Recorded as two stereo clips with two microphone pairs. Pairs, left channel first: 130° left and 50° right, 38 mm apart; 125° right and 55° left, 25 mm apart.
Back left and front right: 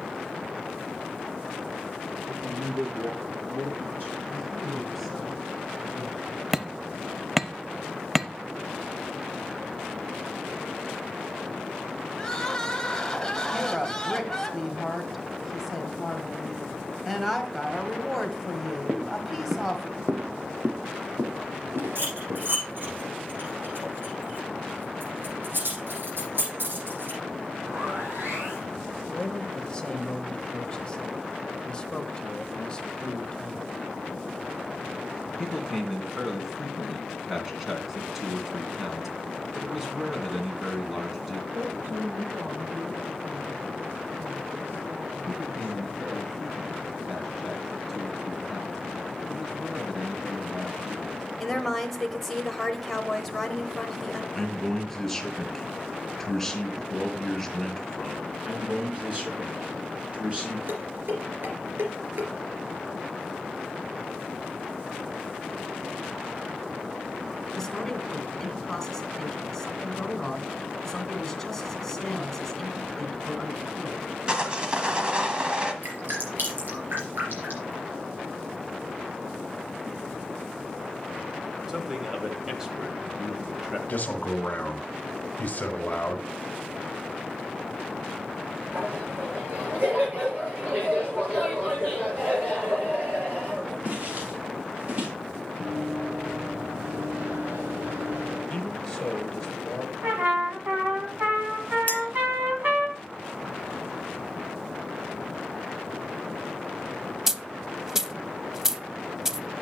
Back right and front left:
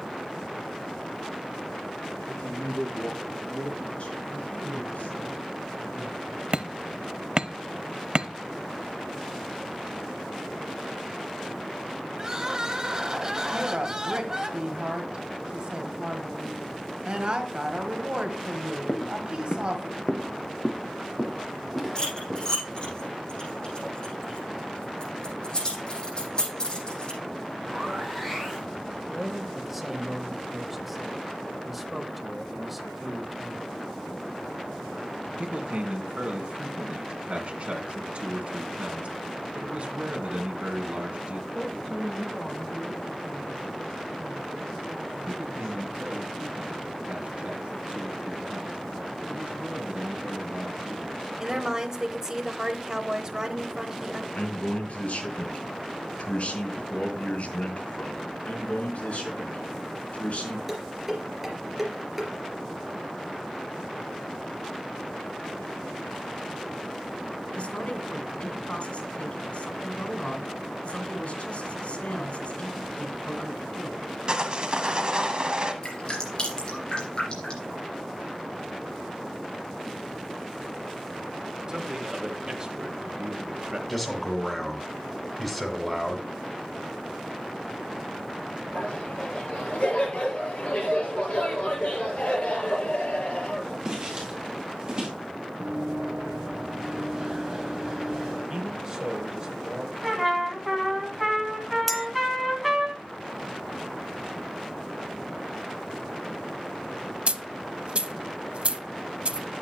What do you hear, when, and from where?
2.2 s a man speaking: 90° right, 5.5 m
4.3 s a man speaking: 130° right, 5 m
6.5 s hammering: 30° left, 0.5 m
12.2 s crying: 75° left, 0.9 m
13.5 s a woman speaking: 35° left, 1.7 m
18.9 s footsteps: 115° right, 0.9 m; by 22.9 s 35° right, 4 m
21.9 s cutlery clinking: 70° right, 7 m
27.6 s a zipper: 35° right, 3.5 m
29.1 s a man speaking: 130° left, 1.1 m
35.4 s a man speaking: 30° left, 2.5 m
41.5 s a woman speaking: 60° right, 6.5 m
45.3 s a man speaking: 25° left, 2 m
51.4 s a woman speaking: 50° left, 1.0 m
54.4 s a man speaking: 140° right, 3 m
58.5 s a man speaking: 105° right, 4 m
60.7 s dishes clattering: 30° right, 3 m
67.5 s a man speaking: 150° right, 2 m
74.3 s sawing: 5° left, 1.3 m
75.8 s dripping: 75° right, 4 m
81.7 s a man speaking: 15° left, 1.7 m
83.9 s a man speaking: 150° left, 1.4 m
88.7 s laughter: 90° right, 6 m
93.8 s footsteps: 10° right, 5.5 m
95.6 s running footsteps: 20° left, 2 m; by 98.4 s 30° right, 4.5 m
98.5 s a man speaking: 65° left, 1.0 m
100.0 s a trumpet: 35° right, 3 m
101.9 s a clink: 145° left, 0.9 m
107.3 s a dropped coin: 25° left, 0.5 m